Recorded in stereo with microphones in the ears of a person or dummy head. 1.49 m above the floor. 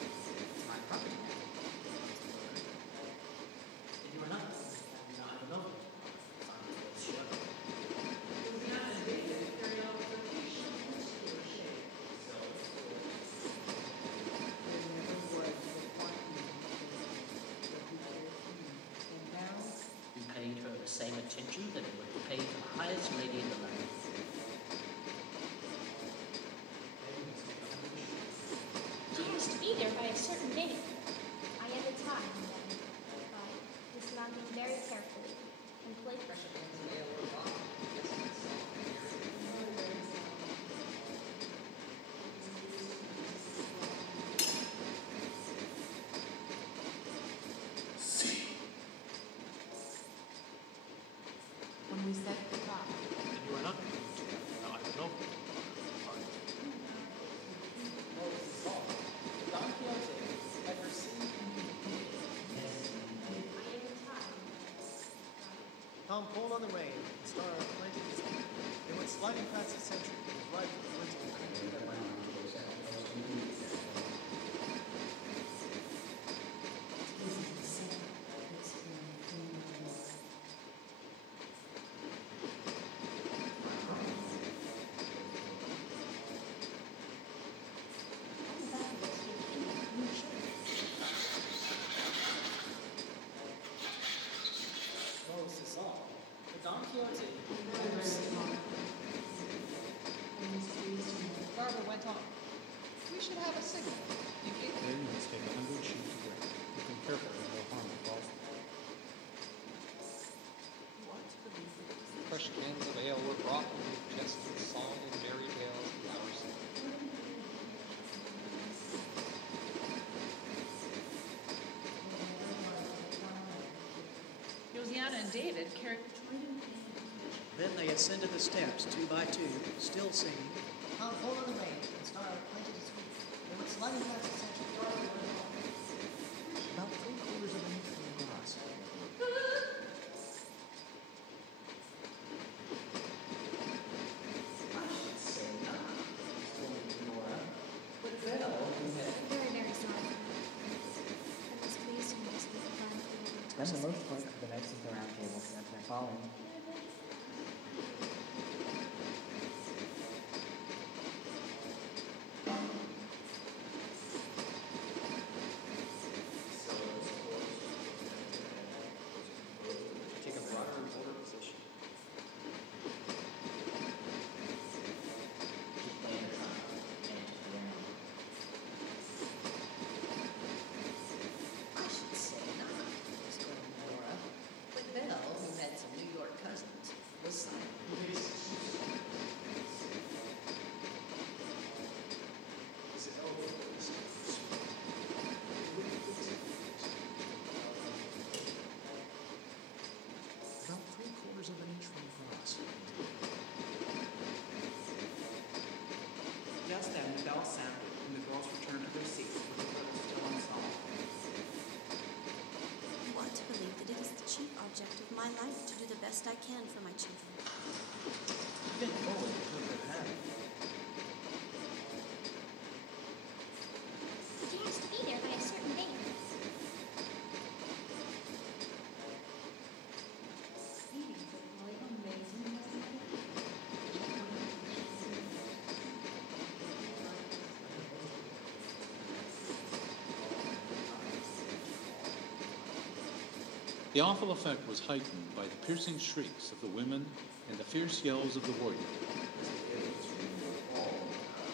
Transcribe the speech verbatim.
my property. Anyone else? Not alone. Let's show. Moving on to data, carry out rotation or shape. So, be paying her the same attention that it would pay to the highest lady in the land. She has to be there by a certain date. I have a time then, by dismounting very carefully and playfully. When we set the clock. And you are not going to now I don't know. Don Quixote ever seen Yes. I am the time. Tom pulled on the rein and started planting his feet. They went sliding past the sentry and his rifle went to the creek that went out. Don Quixote never seen Barbara went on. We should have a signal. You get then you must take a hundred sheep to break. Be careful that no harm befalls them. Fresh cans of ale were brought with jest and song and merry tales and flowers. Josiana and David carried. Then they ascended the steps, two by two, still singing. Tom pulled on the rein and started planted his feet. They went sliding past the sentry door and went home. About three quarters of an inch from the grass. I should say not, told Nora. But Belle, who had... I'm very, very sorry. I was pleased to notice with the time to That's the most part of the Knights of the Round Table that they're following. Take a broader and bolder position. Keep playing the top and to the ground. I should say not, exclaimed Nora. But Belle, who had some New York cousins, was silent. Is it over? About three quarters of an inch from the grass. Just then the bell sounded, and the girls returned to their seats with the riddle still unsolved. I want to believe that it is the chief object of my life to do the best I can for my children. Bent forward to her hand. She has to be there by a certain date. The awful effect was heightened by the piercing shrieks of the women and the fierce yells of the warrior.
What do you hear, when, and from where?
0.6 s a man speaking: 75° right (ahead or behind), 1.3 m
4.0 s a man speaking: 55° right (ahead or behind), 2.5 m
8.4 s a woman speaking: 70° right (ahead or behind), 3 m
12.1 s a man speaking: 10° left (ahead or behind), 5.5 m
14.7 s a woman speaking: 75° left (ahead or behind), 0.8 m
20.1 s a man speaking: 5° right (ahead or behind), 1.6 m
27.0 s a man speaking: 5° left (ahead or behind), 4.5 m
29.1 s a woman speaking: 35° right (ahead or behind), 1.4 m
31.6 s a woman speaking: 25° left (ahead or behind), 0.7 m
36.3 s a man speaking: 25° right (ahead or behind), 6 m
39.3 s a woman speaking: 5° right (ahead or behind), 5.5 m
44.4 s breaking glass: 40° left (ahead or behind), 1.8 m
47.6 s whispering: 25° left (ahead or behind), 4 m
51.9 s a woman speaking: 25° left (ahead or behind), 1.3 m
53.3 s a man speaking: 5° right (ahead or behind), 1.3 m
56.5 s a woman speaking: 80° right, 7.5 m
58.1 s a man speaking: centre (ahead or behind), 2.5 m
61.4 s a man speaking: 15° left (ahead or behind), 5.5 m
63.6 s a woman speaking: 5° right (ahead or behind), 7 m
66.1 s a man speaking: 40° left (ahead or behind), 0.7 m
71.3 s a man speaking: 15° left (ahead or behind), 6 m
77.0 s a woman speaking: 80° right, 6.5 m
83.5 s a man speaking: 65° right (ahead or behind), 2 m
88.5 s a woman speaking: 20° left (ahead or behind), 1.8 m
90.5 s a squeak: 35° right (ahead or behind), 1.9 m
95.2 s a man speaking: 70° right (ahead or behind), 2 m
97.5 s a woman speaking: centre (ahead or behind), 2.5 m
101.6 s a woman speaking: 30° right (ahead or behind), 1.6 m
104.8 s a man speaking: 35° right (ahead or behind), 0.6 m
111.0 s a woman speaking: 15° right (ahead or behind), 1.3 m
112.3 s a man speaking: 35° right (ahead or behind), 0.8 m
116.6 s a woman speaking: 25° right (ahead or behind), 6.5 m
122.0 s a woman speaking: 75° right (ahead or behind), 2.5 m
124.7 s a woman speaking: 10° right (ahead or behind), 1.2 m
126.1 s a woman speaking: 75° right (ahead or behind), 3 m
127.6 s a man speaking: 75° left (ahead or behind), 0.8 m
131.0 s a man speaking: 25° left (ahead or behind), 1.9 m
134.7 s a woman speaking: 60° right (ahead or behind), 7.5 m
136.7 s a man speaking: 10° right (ahead or behind), 0.8 m
139.2 s singing: 5° right (ahead or behind), 6 m
144.7 s a woman speaking: 10° left (ahead or behind), 5 m
149.1 s a woman speaking: 55° right (ahead or behind), 1.1 m
153.6 s a man speaking: 5° left (ahead or behind), 0.6 m
156.4 s a woman speaking: 20° right (ahead or behind), 2.5 m
162.5 s a snare drum: 20° right (ahead or behind), 7.5 m
166.5 s a man speaking: 10° right (ahead or behind), 6 m
170.1 s a man speaking: 45° left (ahead or behind), 1.3 m
175.8 s a man speaking: 40° right (ahead or behind), 2 m
181.8 s a woman speaking: 60° right (ahead or behind), 1.4 m
187.9 s a man speaking: 80° right, 2.5 m
192.9 s a man speaking: 70° right (ahead or behind), 2.5 m
198.3 s a drawer: 50° right (ahead or behind), 2 m
200.6 s a man speaking: 70° right (ahead or behind), 0.9 m
206.7 s a woman speaking: 50° left (ahead or behind), 1.3 m
213.1 s a woman speaking: 75° right (ahead or behind), 0.7 m
217.4 s frying: 70° right (ahead or behind), 2.5 m
218.7 s a man speaking: 5° right (ahead or behind), 1.7 m
224.5 s a woman speaking: 50° left (ahead or behind), 0.9 m
230.9 s a woman speaking: 10° right (ahead or behind), 1.8 m
237.6 s a man speaking: 5° left (ahead or behind), 4.5 m
243.9 s a man speaking: 35° right (ahead or behind), 0.5 m
249.3 s a man speaking: 80° right, 6 m